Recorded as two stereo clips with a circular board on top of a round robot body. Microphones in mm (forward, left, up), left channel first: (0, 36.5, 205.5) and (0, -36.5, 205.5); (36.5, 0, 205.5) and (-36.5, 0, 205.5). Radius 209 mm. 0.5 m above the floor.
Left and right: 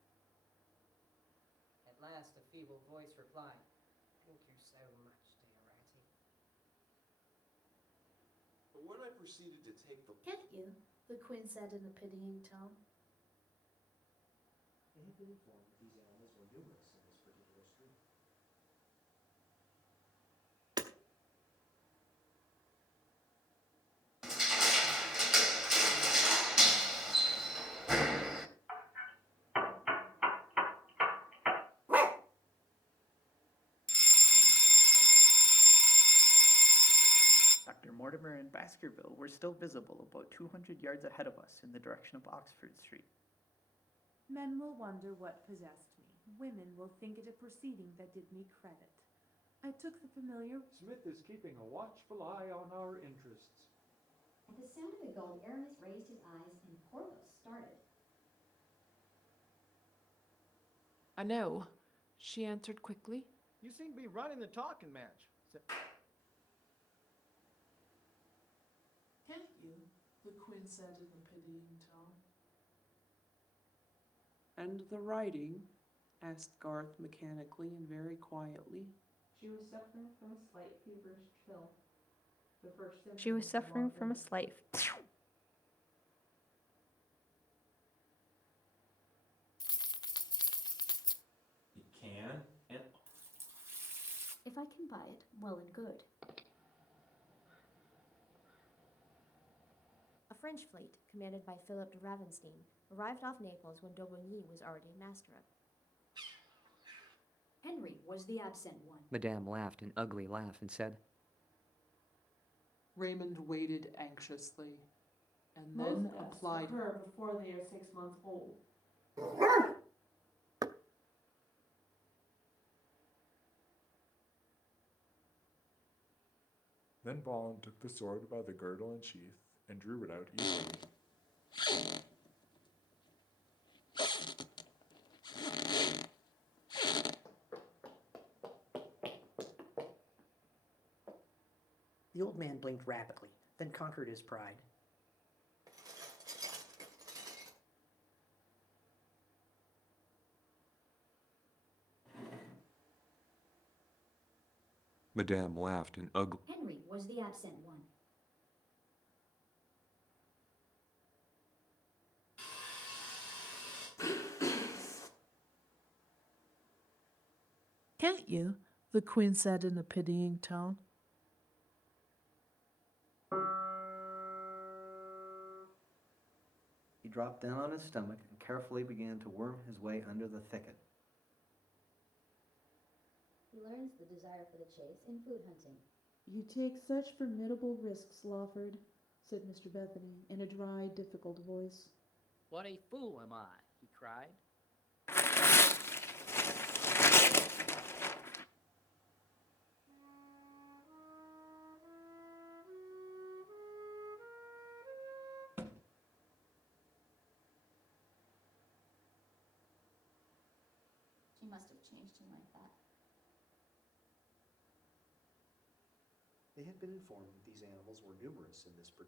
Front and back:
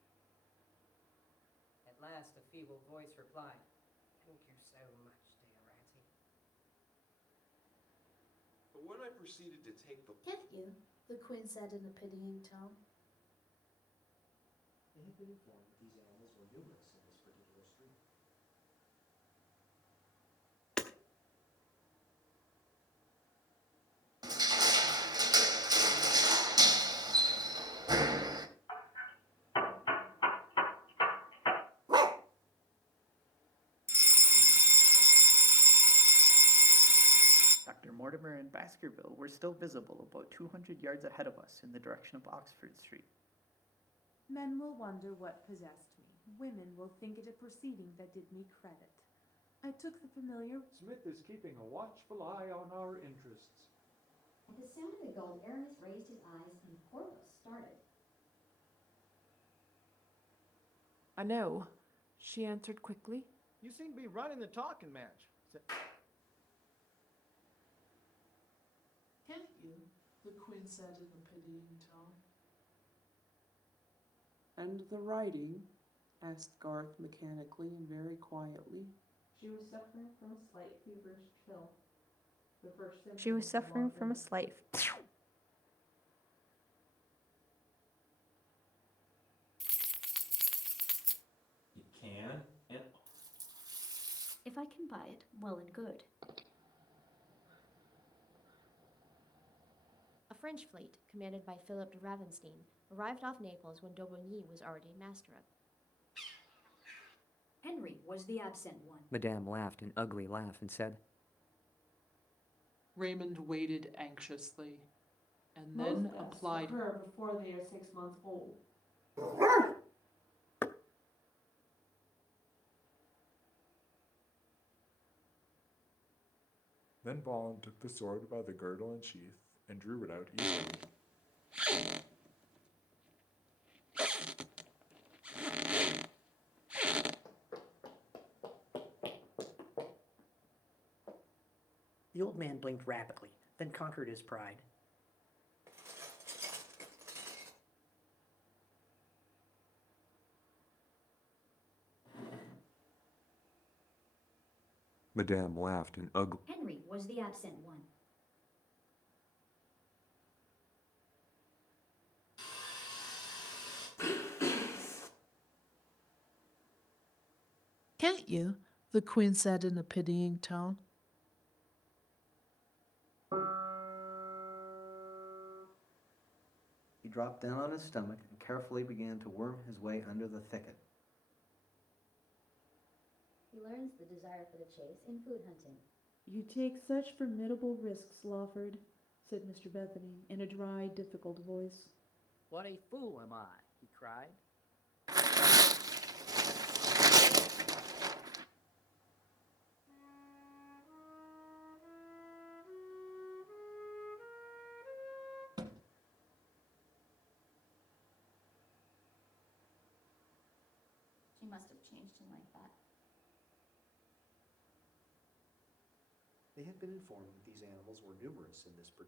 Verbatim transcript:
At last a feeble voice replied, "Thank you so much, dear Ratty." But when I proceeded to take the... Get you, the Queen said in a pitying tone. They had been informed that these animals were numerous in this particular stream. Doctor Mortimer and Baskerville were still visible about two hundred yards ahead of us in the direction of Oxford Street. Men will wonder what possessed me. Women will think it a proceeding that did me credit. I took the familiar... Smith is keeping a watchful eye on our interests. At the sound of the gold, Aramis raised his eyes and Porthos started. I know, she answered quickly. You seem to be running the talking match. Can't you? The Queen said in a pitying tone. And the writing? Asked Garth mechanically and very quietly. She was suffering from a slight feverish chill. The first she was suffering from a slight... You can? And... If I can buy it, well and good. A French fleet, commanded by Philip de Ravenstein, arrived off Naples when d'Aubigny was already master of. Henry was the absent one. Madame laughed an ugly laugh and said, Raymond waited anxiously, and then Most applied her before they are six months old. Then Valent took the sword by the girdle and sheath and drew it out easily. The old man blinked rapidly, then conquered his pride. Madame laughed an ugly... Henry was the absent one. Can't you? The Queen said in a pitying tone. He dropped down on his stomach and carefully began to worm his way under the thicket. He learns the desire for the chase in food hunting. You take such formidable risks, Lawford, said Mister Bethany in a dry, difficult voice. What a fool am I, he cried. She must have changed him like that. They had been informed that these animals were numerous in this particular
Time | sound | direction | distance
1.9 | a man speaking | 60° right | 3 m
8.7 | a man speaking | 75° right | 4 m
10.2 | a woman speaking | 20° right | 3 m
14.9 | a man speaking | 25° left | 8 m
20.8 | hammering | 80° right | 1.4 m
24.2 | crushing | 170° right | 2.5 m
28.7 | hammering | 5° right | 5 m
31.9 | a dog barking | 160° right | 1.2 m
33.9 | a fire alarm | 165° left | 1.8 m
37.7 | a man speaking | 140° left | 1.1 m
44.3 | a woman speaking | 40° right | 1.5 m
50.7 | a man speaking | 130° right | 1.9 m
54.5 | a woman speaking | 5° right | 5.5 m
61.2 | a woman speaking | 175° left | 1.0 m
63.6 | a man speaking | 140° right | 1.3 m
65.7 | a clap | 35° left | 7.5 m
69.2 | a woman speaking | 40° left | 6 m
74.6 | a woman speaking | 175° right | 1.6 m
79.3 | a woman speaking | 5° left | 7 m
83.2 | a woman speaking | 145° left | 0.9 m
84.7 | a gunshot | 45° left | 0.7 m
89.6 | keys jangling | 90° left | 0.8 m
91.8 | a man speaking | 10° right | 4 m
93.1 | a running tap | 145° right | 2 m
94.5 | a woman speaking | 80° left | 1.7 m
96.2 | breathing | 165° right | 2.0 m
100.3 | a woman speaking | 110° left | 1.3 m
106.2 | a bird | 85° right | 5 m
107.6 | a woman speaking | 50° left | 2.5 m
109.1 | a man speaking | 25° right | 0.7 m
113.0 | a woman speaking | 105° left | 1.7 m
115.7 | a woman speaking | 30° left | 7.5 m
119.2 | a dog barking | 125° right | 3.5 m
120.6 | knocking | 60° right | 0.7 m
127.0 | a man speaking | 45° left | 1.2 m
130.4 | a squeak | 105° left | 0.6 m
137.2 | running footsteps | 45° left | 1.5 m
142.1 | a man speaking | 55° left | 1.5 m
145.7 | dishes clattering | 125° right | 2 m
152.1 | a drawer | 5° left | 3.5 m
155.2 | a man speaking | straight ahead | 0.7 m
156.5 | a woman speaking | 75° right | 2.5 m
162.4 | sawing | 20° left | 8 m
164.0 | throat clearing | 50° left | 1.7 m
168.0 | a woman speaking | 80° right | 0.6 m
173.3 | a piano | 170° right | 1.5 m
177.0 | a man speaking | 40° right | 1.9 m
183.5 | a woman speaking | 90° right | 3 m
186.3 | a woman speaking | 65° left | 1.2 m
192.5 | a man speaking | 10° left | 1.1 m
195.1 | tearing paper | 150° left | 0.7 m
199.9 | a flute | 80° right | 3 m
205.6 | a thud | 150° right | 1.1 m
211.4 | a woman speaking | 60° right | 4 m
216.6 | a man speaking | 125° right | 3 m